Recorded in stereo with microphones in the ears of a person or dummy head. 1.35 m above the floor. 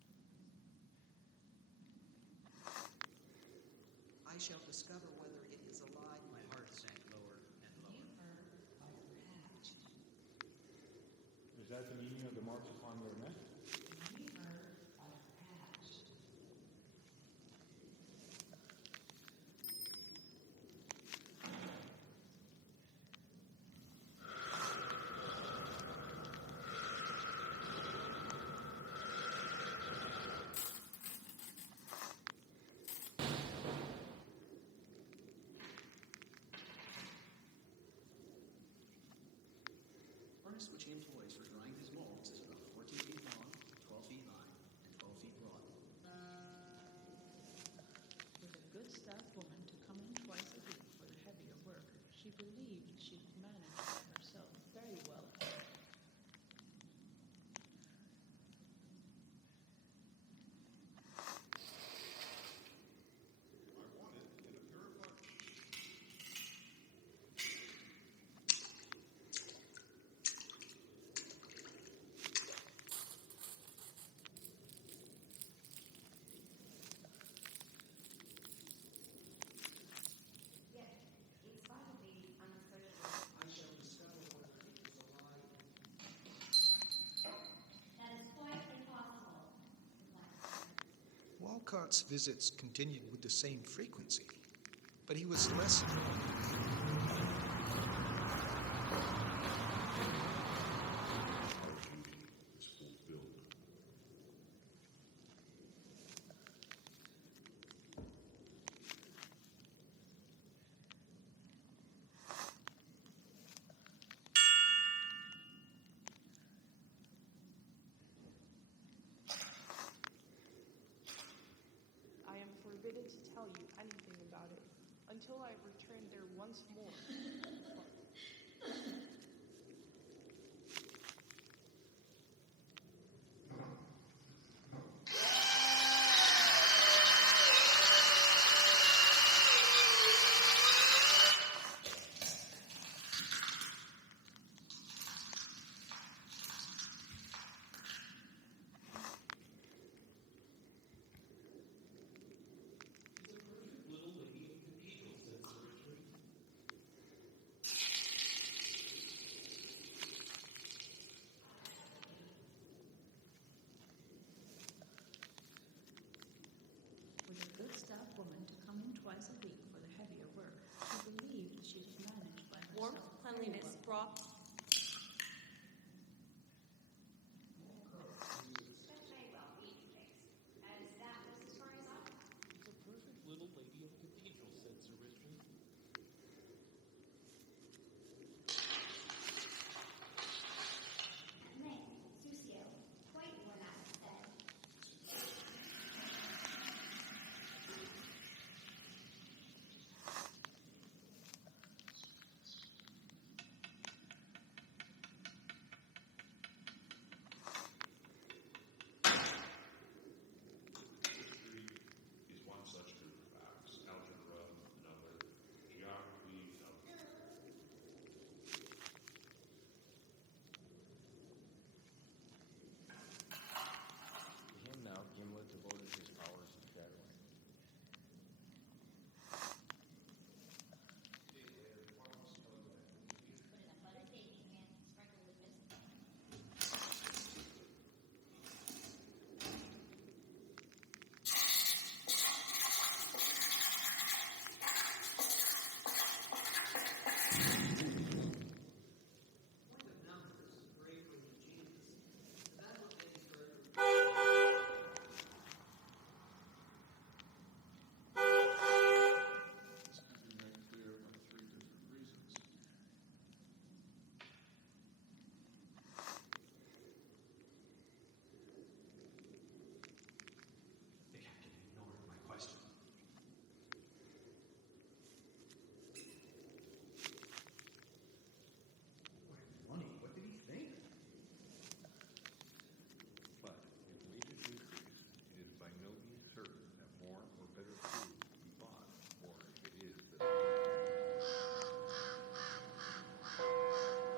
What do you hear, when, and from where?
4.2 s a woman speaking: 85° right, 1.6 m
6.3 s a man speaking: 75° right (ahead or behind), 1.4 m
7.7 s a woman speaking: 50° right (ahead or behind), 6.5 m
11.5 s a man speaking: 30° left (ahead or behind), 1.1 m
13.9 s a woman speaking: 5° right (ahead or behind), 8.5 m
19.6 s a bicycle bell: 50° left (ahead or behind), 2 m
21.4 s a gunshot: 65° right (ahead or behind), 1.9 m
23.7 s breathing: 60° left (ahead or behind), 2.5 m
30.5 s cutlery clinking: 40° left (ahead or behind), 0.6 m
33.2 s an explosion: 25° right (ahead or behind), 0.8 m
35.5 s a cupboard door: 10° right (ahead or behind), 4.5 m
40.4 s a man speaking: 65° right (ahead or behind), 2 m
46.0 s a guitar: 45° left (ahead or behind), 3 m
48.4 s a woman speaking: centre (ahead or behind), 1.7 m
55.4 s hammering: 45° right (ahead or behind), 2.0 m
61.5 s a sliding door: 45° right (ahead or behind), 1.0 m
63.7 s a man speaking: 40° right (ahead or behind), 1.5 m
65.2 s a camera shutter: 5° left (ahead or behind), 5.5 m
68.5 s a splash: 45° left (ahead or behind), 0.6 m
72.9 s cutlery clinking: 25° right (ahead or behind), 0.6 m
74.4 s keys jangling: 40° right (ahead or behind), 0.6 m
80.7 s a woman speaking: 10° right (ahead or behind), 2 m
83.3 s a woman speaking: 55° left (ahead or behind), 4 m
86.0 s a bell: 30° right (ahead or behind), 1.6 m
88.0 s a woman speaking: 30° left (ahead or behind), 8 m
91.4 s a man speaking: 80° right, 0.6 m
95.3 s footsteps: 65° left (ahead or behind), 3 m; by 101.5 s 10° right (ahead or behind), 7 m
101.6 s a man speaking: 50° left (ahead or behind), 1.5 m
108.0 s a thud: 35° left (ahead or behind), 0.7 m
114.3 s a chime: 45° right (ahead or behind), 0.6 m
118.0 s a camera shutter: 20° right (ahead or behind), 5 m
122.2 s a woman speaking: 15° right (ahead or behind), 0.7 m
126.8 s a giggle: centre (ahead or behind), 7.5 m
133.4 s a crack: 65° left (ahead or behind), 3.5 m
135.1 s a drill: 25° left (ahead or behind), 3 m
141.8 s tearing paper: 35° right (ahead or behind), 2.5 m
147.1 s a squeak: 35° left (ahead or behind), 1.1 m
153.2 s a man speaking: 45° left (ahead or behind), 5 m
155.4 s a whoosh: 45° left (ahead or behind), 3 m
157.6 s frying: 10° left (ahead or behind), 1.8 m
161.4 s a microwave: 80° left, 1.4 m
167.3 s a woman speaking: 75° right (ahead or behind), 1.7 m
172.7 s a woman speaking: 65° right (ahead or behind), 1.0 m
174.2 s a crack: 50° left (ahead or behind), 1.1 m
177.6 s a man speaking: 15° left (ahead or behind), 7 m
178.9 s a woman speaking: 15° right (ahead or behind), 4 m
182.5 s a man speaking: 25° right (ahead or behind), 1.1 m
188.5 s tearing paper: 25° right (ahead or behind), 2 m
191.4 s a woman speaking: 75° left (ahead or behind), 3 m
195.0 s a toilet flushing: 40° left (ahead or behind), 3 m
201.9 s a bird: 25° left (ahead or behind), 5.5 m
203.4 s ticking: 35° right (ahead or behind), 0.6 m
209.0 s a door slam: 80° left, 1.1 m
211.2 s a man speaking: 40° left (ahead or behind), 2 m
216.8 s a child speaking: 45° right (ahead or behind), 5.5 m
222.9 s keys jangling: 15° right (ahead or behind), 6 m
224.5 s a man speaking: 25° left (ahead or behind), 0.9 m
231.2 s a man speaking: centre (ahead or behind), 6 m
233.5 s a woman speaking: 5° right (ahead or behind), 5.5 m
235.7 s a cupboard door: 40° right (ahead or behind), 1.4 m
241.2 s writing: 55° left (ahead or behind), 1.8 m
247.3 s a zipper: 65° left (ahead or behind), 1.2 m
249.5 s a man speaking: 80° left, 4 m
253.8 s a car horn: 5° left (ahead or behind), 4.5 m
259.9 s a man speaking: 65° right (ahead or behind), 2.5 m
264.2 s a cupboard door: centre (ahead or behind), 1.8 m
271.1 s a man speaking: 5° left (ahead or behind), 5 m
275.9 s a squeak: 70° right (ahead or behind), 2 m
279.2 s a man speaking: 55° left (ahead or behind), 1.2 m
283.4 s a man speaking: 10° left (ahead or behind), 1.6 m
290.2 s a bell: 55° right (ahead or behind), 0.6 m